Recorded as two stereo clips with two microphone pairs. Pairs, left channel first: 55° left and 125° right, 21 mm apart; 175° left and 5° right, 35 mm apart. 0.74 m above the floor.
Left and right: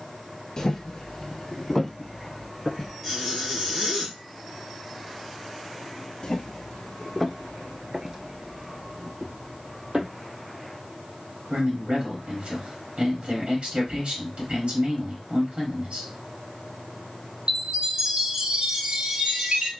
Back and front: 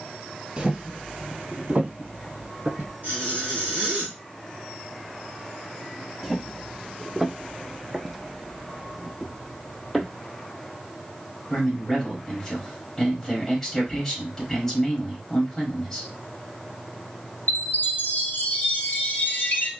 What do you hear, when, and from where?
0.6 s footsteps: 40° left, 0.9 m; by 2.9 s 25° right, 1.7 m
3.0 s a zipper: 35° right, 2.5 m
6.2 s footsteps: 80° left, 1.0 m; by 10.1 s 95° right, 1.6 m
11.5 s a man speaking: 105° right, 1.6 m
17.5 s a chime: 170° right, 1.1 m